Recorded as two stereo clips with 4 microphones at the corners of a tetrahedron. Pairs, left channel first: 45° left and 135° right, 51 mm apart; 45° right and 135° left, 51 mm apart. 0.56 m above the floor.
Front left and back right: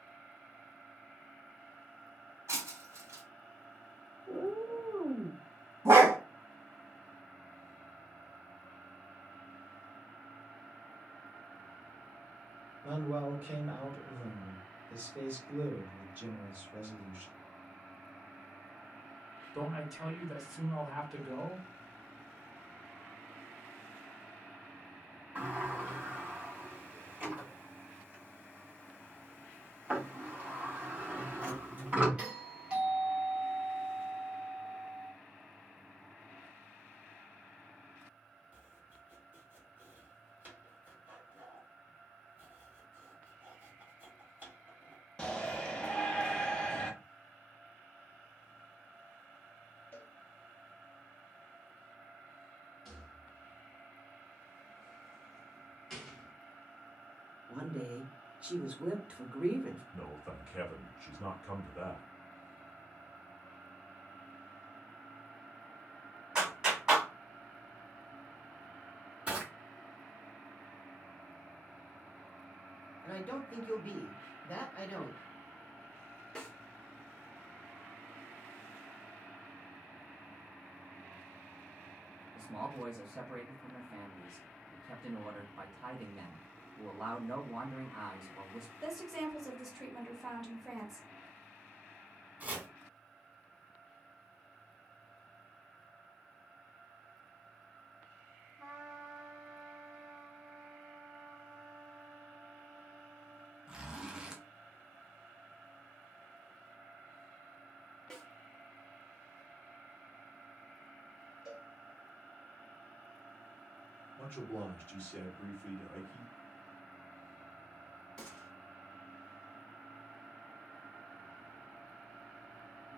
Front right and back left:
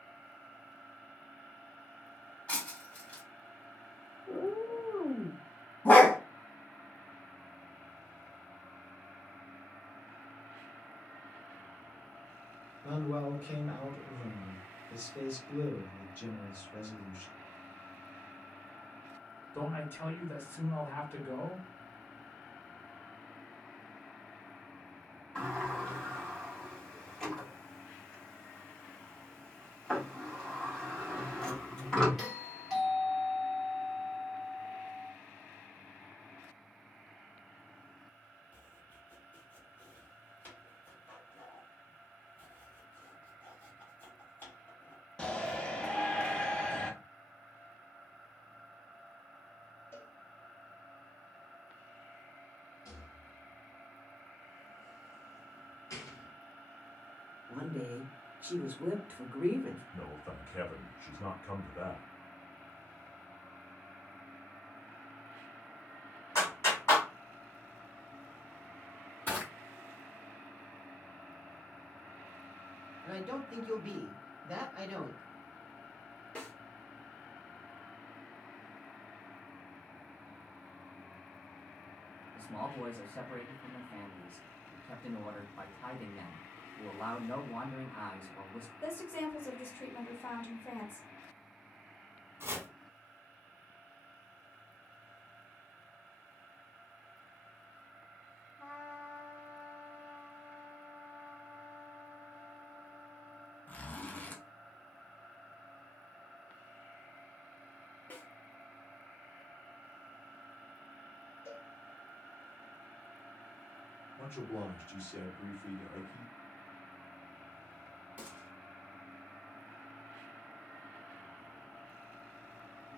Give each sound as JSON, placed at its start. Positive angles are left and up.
{"t": 2.5, "sound": "breaking glass", "azimuth_deg": -110, "distance_m": 1.3}
{"t": 4.3, "sound": "a cat meowing", "azimuth_deg": -95, "distance_m": 0.8}
{"t": 5.8, "sound": "a dog barking", "azimuth_deg": -105, "distance_m": 0.8}
{"t": 12.8, "sound": "a man speaking", "azimuth_deg": -85, "distance_m": 1.6}
{"t": 19.5, "sound": "a man speaking", "azimuth_deg": -55, "distance_m": 1.3}
{"t": 25.4, "sound": "a sliding door", "azimuth_deg": -115, "distance_m": 1.2}
{"t": 32.2, "sound": "a doorbell", "azimuth_deg": -140, "distance_m": 1.1}
{"t": 38.5, "sound": "chopping", "azimuth_deg": -90, "distance_m": 1.7}
{"t": 45.2, "sound": "a shout", "azimuth_deg": -5, "distance_m": 0.6}
{"t": 49.9, "sound": "a cowbell", "azimuth_deg": -5, "distance_m": 0.7}
{"t": 52.9, "sound": "a rattle", "azimuth_deg": -40, "distance_m": 0.9}
{"t": 57.5, "sound": "a woman speaking", "azimuth_deg": 170, "distance_m": 0.8}
{"t": 59.9, "sound": "a man speaking", "azimuth_deg": -60, "distance_m": 1.8}
{"t": 66.3, "sound": "a clap", "azimuth_deg": -65, "distance_m": 1.7}
{"t": 69.3, "sound": "crushing", "azimuth_deg": -80, "distance_m": 1.7}
{"t": 73.0, "sound": "a man speaking", "azimuth_deg": 75, "distance_m": 0.8}
{"t": 76.3, "sound": "a snare drum", "azimuth_deg": -15, "distance_m": 1.1}
{"t": 82.3, "sound": "a man speaking", "azimuth_deg": -60, "distance_m": 0.7}
{"t": 88.8, "sound": "a woman speaking", "azimuth_deg": -50, "distance_m": 1.3}
{"t": 92.4, "sound": "chopping", "azimuth_deg": 170, "distance_m": 0.7}
{"t": 98.6, "sound": "a trumpet", "azimuth_deg": -50, "distance_m": 1.6}
{"t": 103.7, "sound": "a zipper", "azimuth_deg": -75, "distance_m": 0.5}
{"t": 108.1, "sound": "a snare drum", "azimuth_deg": -30, "distance_m": 0.8}
{"t": 111.5, "sound": "a cowbell", "azimuth_deg": -60, "distance_m": 1.8}
{"t": 114.2, "sound": "a man speaking", "azimuth_deg": -15, "distance_m": 1.2}
{"t": 118.2, "sound": "a gunshot", "azimuth_deg": 105, "distance_m": 1.2}